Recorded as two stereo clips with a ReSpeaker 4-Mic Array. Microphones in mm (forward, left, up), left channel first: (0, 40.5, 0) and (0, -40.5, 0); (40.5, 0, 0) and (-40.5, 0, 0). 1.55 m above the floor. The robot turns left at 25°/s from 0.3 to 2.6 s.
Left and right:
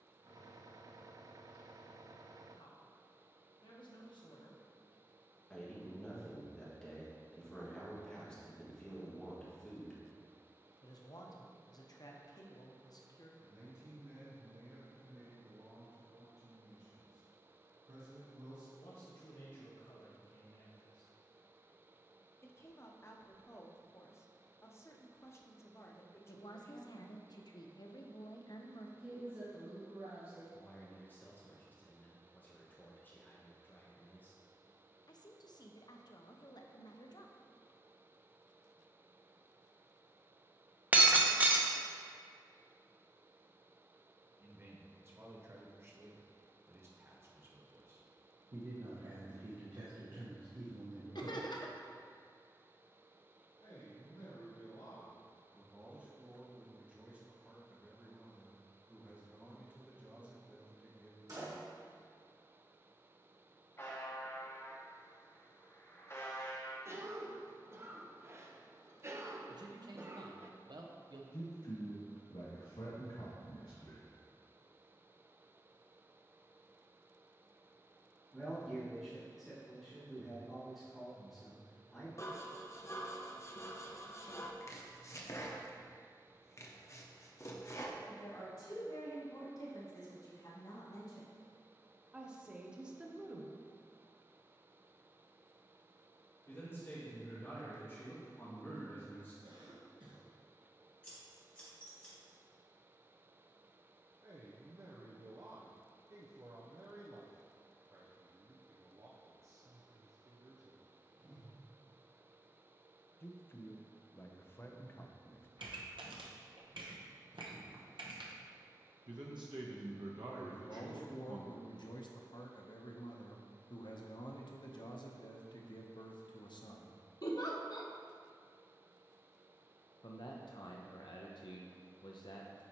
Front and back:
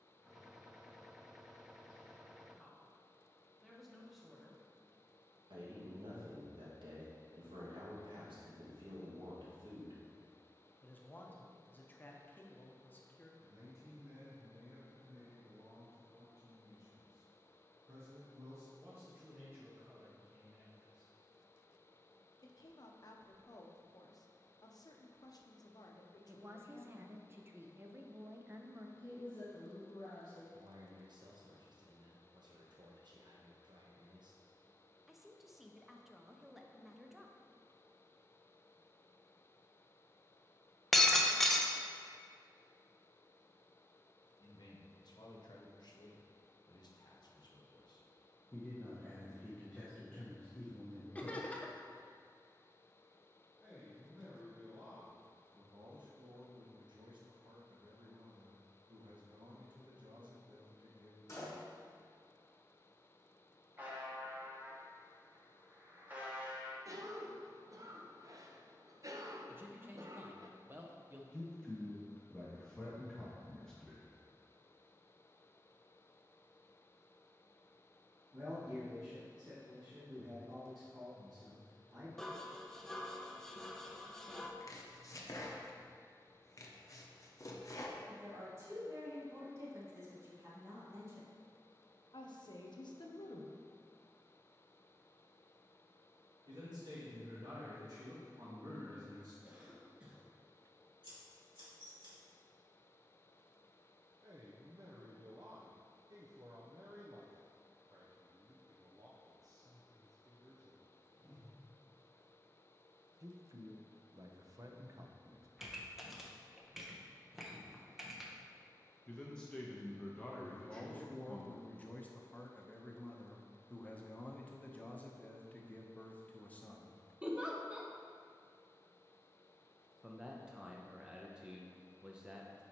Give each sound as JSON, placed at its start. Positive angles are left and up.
{"t": 2.5, "sound": "a woman speaking", "azimuth_deg": 90, "distance_m": 1.2}
{"t": 5.5, "sound": "a man speaking", "azimuth_deg": 170, "distance_m": 1.8}
{"t": 10.8, "sound": "a man speaking", "azimuth_deg": 65, "distance_m": 0.8}
{"t": 13.4, "sound": "a man speaking", "azimuth_deg": -125, "distance_m": 1.2}
{"t": 18.8, "sound": "a man speaking", "azimuth_deg": 115, "distance_m": 1.0}
{"t": 22.4, "sound": "a woman speaking", "azimuth_deg": 35, "distance_m": 0.7}
{"t": 26.3, "sound": "a woman speaking", "azimuth_deg": 120, "distance_m": 0.6}
{"t": 29.0, "sound": "a woman speaking", "azimuth_deg": -30, "distance_m": 1.4}
{"t": 30.5, "sound": "a man speaking", "azimuth_deg": 155, "distance_m": 0.8}
{"t": 35.1, "sound": "a woman speaking", "azimuth_deg": 95, "distance_m": 0.6}
{"t": 40.9, "sound": "breaking glass", "azimuth_deg": -75, "distance_m": 0.6}
{"t": 44.4, "sound": "a man speaking", "azimuth_deg": -30, "distance_m": 1.1}
{"t": 48.5, "sound": "a man speaking", "azimuth_deg": -80, "distance_m": 1.2}
{"t": 51.1, "sound": "laughter", "azimuth_deg": 70, "distance_m": 0.9}
{"t": 53.6, "sound": "a man speaking", "azimuth_deg": 100, "distance_m": 1.6}
{"t": 55.5, "sound": "a man speaking", "azimuth_deg": -165, "distance_m": 1.3}
{"t": 61.3, "sound": "a door slam", "azimuth_deg": -50, "distance_m": 1.4}
{"t": 63.8, "sound": "a buzzer", "azimuth_deg": 125, "distance_m": 1.1}
{"t": 66.8, "sound": "a cough", "azimuth_deg": -140, "distance_m": 0.7}
{"t": 69.5, "sound": "a man speaking", "azimuth_deg": -115, "distance_m": 0.8}
{"t": 71.3, "sound": "a man speaking", "azimuth_deg": 85, "distance_m": 2.5}
{"t": 78.3, "sound": "a man speaking", "azimuth_deg": 180, "distance_m": 2.0}
{"t": 82.2, "sound": "dishes clattering", "azimuth_deg": 75, "distance_m": 0.6}
{"t": 84.6, "sound": "chopping", "azimuth_deg": 40, "distance_m": 0.7}
{"t": 88.1, "sound": "a woman speaking", "azimuth_deg": 125, "distance_m": 2.0}
{"t": 92.1, "sound": "a woman speaking", "azimuth_deg": -15, "distance_m": 0.8}
{"t": 96.5, "sound": "a man speaking", "azimuth_deg": 150, "distance_m": 2.5}
{"t": 99.4, "sound": "a cough", "azimuth_deg": -105, "distance_m": 1.2}
{"t": 101.0, "sound": "scissors", "azimuth_deg": 165, "distance_m": 2.5}
{"t": 104.2, "sound": "a man speaking", "azimuth_deg": -140, "distance_m": 0.6}
{"t": 111.2, "sound": "a whoosh", "azimuth_deg": -175, "distance_m": 2.0}
{"t": 113.2, "sound": "a man speaking", "azimuth_deg": 145, "distance_m": 0.7}
{"t": 115.6, "sound": "a pop", "azimuth_deg": -95, "distance_m": 0.9}
{"t": 119.1, "sound": "a man speaking", "azimuth_deg": -80, "distance_m": 0.8}
{"t": 120.5, "sound": "a man speaking", "azimuth_deg": 70, "distance_m": 0.7}
{"t": 127.2, "sound": "a giggle", "azimuth_deg": 105, "distance_m": 0.7}
{"t": 130.0, "sound": "a man speaking", "azimuth_deg": 100, "distance_m": 0.6}